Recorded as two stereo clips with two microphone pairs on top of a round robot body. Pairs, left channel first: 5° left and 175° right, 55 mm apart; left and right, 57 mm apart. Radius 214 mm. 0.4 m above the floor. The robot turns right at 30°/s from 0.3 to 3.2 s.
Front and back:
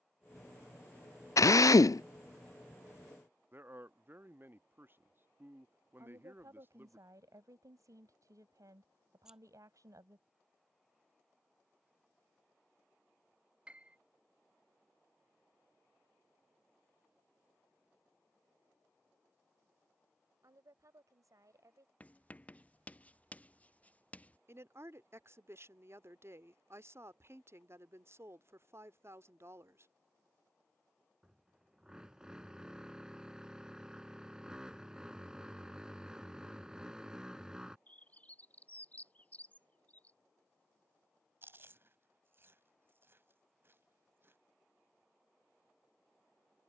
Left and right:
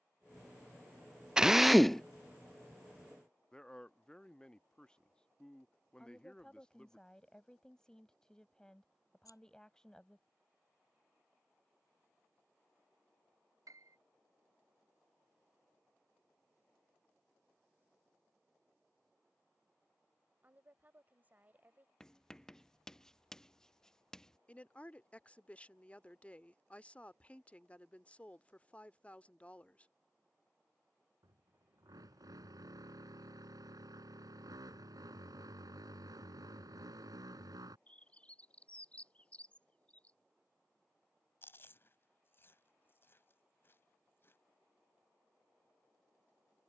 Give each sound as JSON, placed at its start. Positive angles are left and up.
{"t": 1.4, "sound": "a drill", "azimuth_deg": -15}
{"t": 3.5, "sound": "a man speaking", "azimuth_deg": 150}
{"t": 6.0, "sound": "a woman speaking", "azimuth_deg": 165}
{"t": 9.2, "sound": "scissors", "azimuth_deg": 105}
{"t": 13.7, "sound": "a piano", "azimuth_deg": -100}
{"t": 20.4, "sound": "a woman speaking", "azimuth_deg": -155}
{"t": 22.0, "sound": "writing", "azimuth_deg": 25}
{"t": 24.5, "sound": "a woman speaking", "azimuth_deg": 150}
{"t": 31.2, "sound": "a drill", "azimuth_deg": -95}
{"t": 37.9, "sound": "a bird", "azimuth_deg": 40}
{"t": 41.4, "sound": "chewing", "azimuth_deg": 135}